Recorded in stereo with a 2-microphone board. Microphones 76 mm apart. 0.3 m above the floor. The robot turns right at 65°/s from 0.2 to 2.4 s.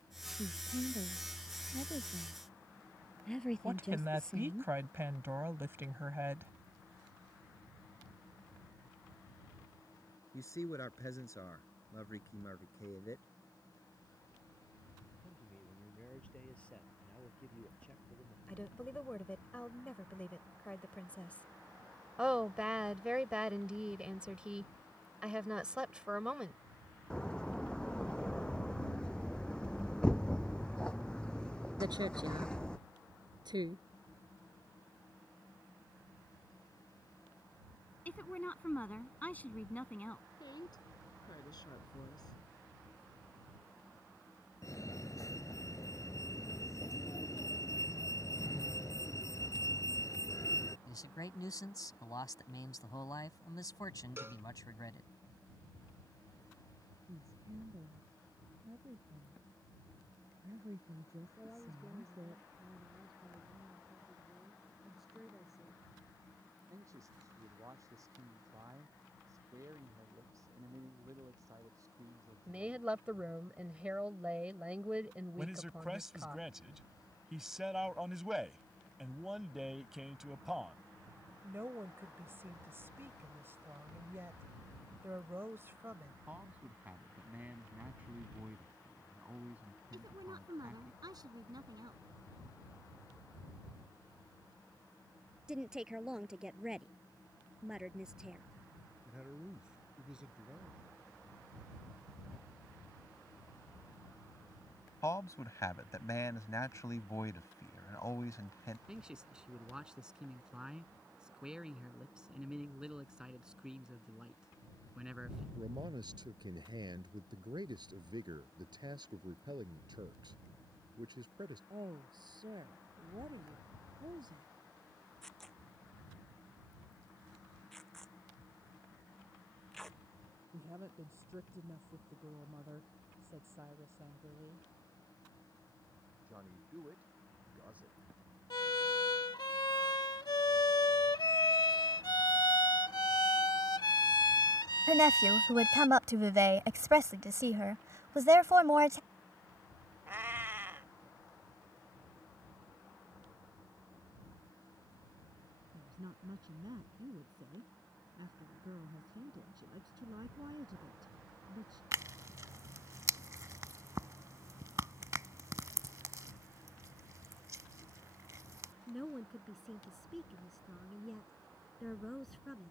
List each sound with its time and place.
0.4 s a woman speaking: 40° left (ahead or behind); by 4.6 s 10° left (ahead or behind)
3.6 s a woman speaking: 30° right (ahead or behind)
10.3 s a man speaking: 45° left (ahead or behind)
15.2 s a man speaking: 15° left (ahead or behind)
18.5 s a woman speaking: 20° left (ahead or behind)
22.2 s a woman speaking: 15° right (ahead or behind)
27.1 s a door slam: 15° left (ahead or behind)
31.8 s a woman speaking: 75° right (ahead or behind)
38.0 s a woman speaking: 20° left (ahead or behind)
40.4 s a woman speaking: 65° left (ahead or behind)
44.6 s a fire alarm: 45° left (ahead or behind)
50.9 s a man speaking: 55° left (ahead or behind)
54.2 s a cowbell: 30° right (ahead or behind)
57.1 s a woman speaking: 40° right (ahead or behind)
61.4 s a woman speaking: centre (ahead or behind)
66.7 s a man speaking: 45° right (ahead or behind)
72.5 s a woman speaking: 15° right (ahead or behind)
75.4 s a man speaking: 5° right (ahead or behind)
81.4 s a woman speaking: 30° right (ahead or behind)
86.3 s a man speaking: 20° right (ahead or behind)
89.9 s a woman speaking: 60° right (ahead or behind)
95.5 s a woman speaking: 10° right (ahead or behind)
99.0 s a man speaking: 10° right (ahead or behind)
105.0 s a man speaking: 45° left (ahead or behind)
108.9 s a man speaking: 10° right (ahead or behind)
115.5 s a man speaking: 75° right (ahead or behind)
121.7 s a woman speaking: 70° right (ahead or behind)
125.2 s tearing paper: 5° left (ahead or behind)
130.5 s a woman speaking: 35° right (ahead or behind)
136.3 s a man speaking: 20° right (ahead or behind)
138.5 s a violin: 70° left (ahead or behind)
144.9 s a woman speaking: 40° right (ahead or behind)
150.1 s a cat meowing: 30° right (ahead or behind)
155.7 s a woman speaking: 65° right (ahead or behind)
161.9 s tearing paper: 40° right (ahead or behind)
168.9 s a woman speaking: 5° left (ahead or behind)